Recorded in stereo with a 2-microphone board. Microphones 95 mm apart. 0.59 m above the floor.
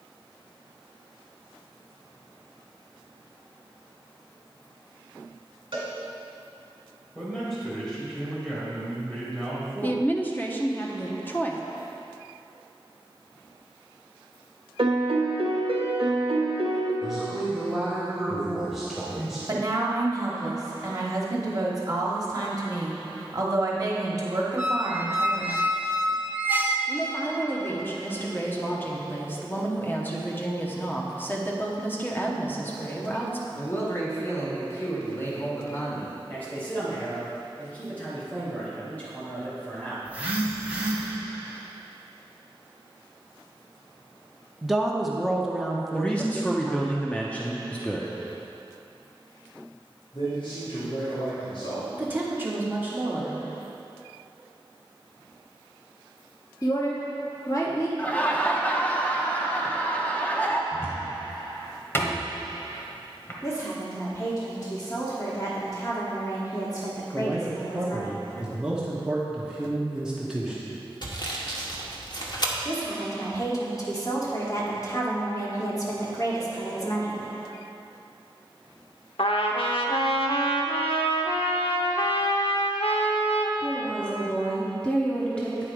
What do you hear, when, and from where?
5.7 s a cowbell: 55° right (ahead or behind), 1.7 m
7.2 s a man speaking: 5° left (ahead or behind), 2.5 m
9.8 s a woman speaking: 20° left (ahead or behind), 0.6 m
14.8 s a piano: 70° right (ahead or behind), 0.8 m
17.0 s a man speaking: centre (ahead or behind), 1.9 m
19.5 s a woman speaking: 40° right (ahead or behind), 1.4 m
24.6 s a squeak: 20° right (ahead or behind), 0.6 m
26.9 s a woman speaking: 20° left (ahead or behind), 1.0 m
33.5 s a man speaking: 30° left (ahead or behind), 1.5 m
36.3 s a man speaking: 15° left (ahead or behind), 3 m
40.0 s a phone buzzing: 15° right (ahead or behind), 2 m
44.6 s a woman speaking: centre (ahead or behind), 0.7 m
45.9 s a man speaking: 15° left (ahead or behind), 0.6 m
50.1 s a man speaking: 70° left (ahead or behind), 2.0 m
51.9 s a woman speaking: 20° right (ahead or behind), 1.6 m
56.6 s a woman speaking: 35° left (ahead or behind), 1.0 m
58.0 s laughter: 15° left (ahead or behind), 0.8 m
60.7 s a cupboard door: 25° left (ahead or behind), 1.2 m
63.4 s a woman speaking: 40° left (ahead or behind), 1.3 m
67.1 s a man speaking: 10° right (ahead or behind), 0.9 m
71.0 s sawing: 50° left (ahead or behind), 1.0 m
72.7 s a woman speaking: 40° left (ahead or behind), 1.5 m
79.2 s a trumpet: 70° left (ahead or behind), 0.6 m
83.6 s a woman speaking: 10° left (ahead or behind), 0.8 m